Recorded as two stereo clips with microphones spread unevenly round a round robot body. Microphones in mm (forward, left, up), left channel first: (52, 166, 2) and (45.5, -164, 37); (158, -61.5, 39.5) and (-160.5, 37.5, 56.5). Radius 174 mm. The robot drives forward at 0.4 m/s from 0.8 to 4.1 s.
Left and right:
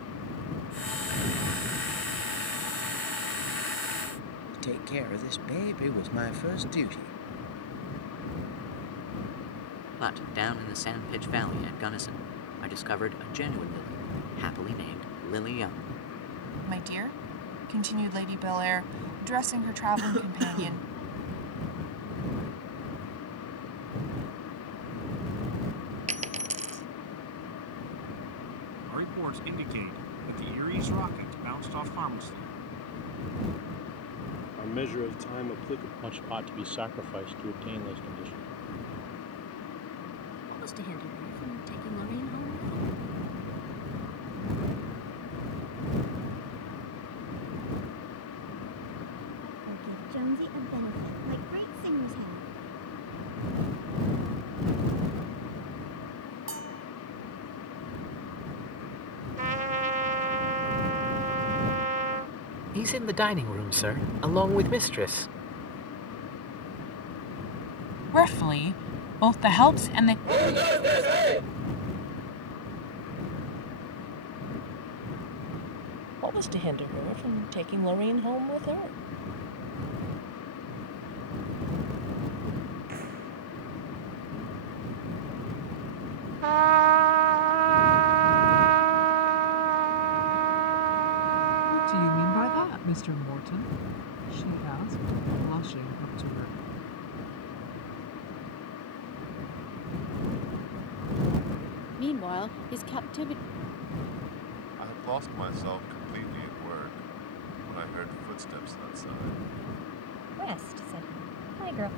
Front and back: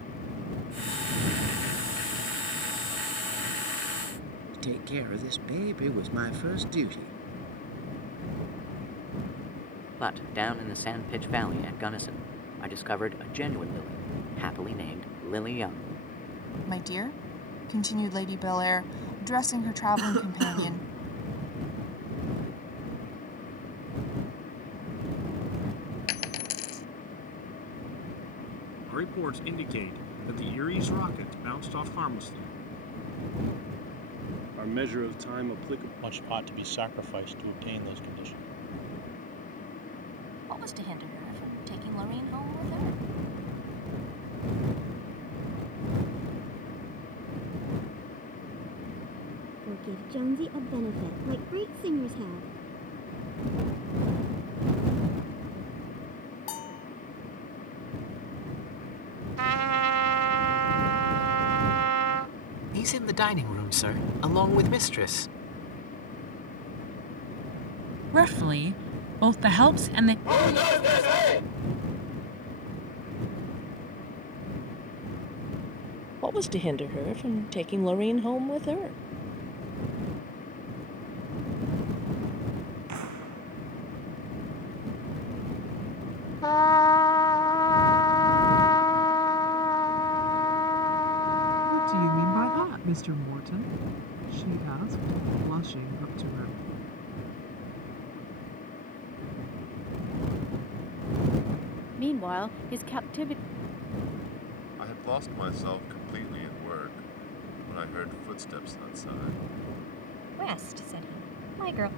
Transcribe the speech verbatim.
Take care of this baby was my first duty. But down in the Sandpitch Valley at Gunnison, I discovered a genuine Lily, happily named Lily Young. My dear, continued Lady Belair, addressing her traveling companion, our reports indicate that the Erie's rocket bounced off harmlessly. Our measure of time applicable. Much ought to be sacrificed to obtain those conditions. What was to hinder her from taking Lorraine home with her? Or give Jonesy a benefit, like great singers have. He's in the dining room, sir, along with Mistress. Roughly, both the helps and the... What was to hinder her from taking Lorraine home with her? What do you mean by that, Mister Morton? She asked, blushing up to her. Meanwhile, his captivity... I had lost myself completely at work when I heard footsteps outside. Rest, said he. My girl...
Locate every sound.
4.5 s a woman speaking: 115° left
10.0 s a man speaking: 65° left
16.7 s a woman speaking: 95° right
20.0 s a cough: 150° right
26.1 s a dropped coin: 20° right
28.9 s a man speaking: 70° right
34.6 s a man speaking: 130° left
36.0 s a man speaking: straight behind
40.5 s a woman speaking: 155° left
49.7 s a woman speaking: 120° right
56.5 s a bell: 40° right
59.4 s a trumpet: 160° right
62.7 s a man speaking: 5° right
68.1 s a woman speaking: 110° left
70.2 s a shout: 30° right
76.2 s a woman speaking: 105° right
82.9 s an explosion: 160° right
86.4 s a trumpet: 95° right
91.7 s a woman speaking: 115° left
102.0 s a woman speaking: 55° left
104.8 s a man speaking: 65° right
110.4 s a woman speaking: 170° right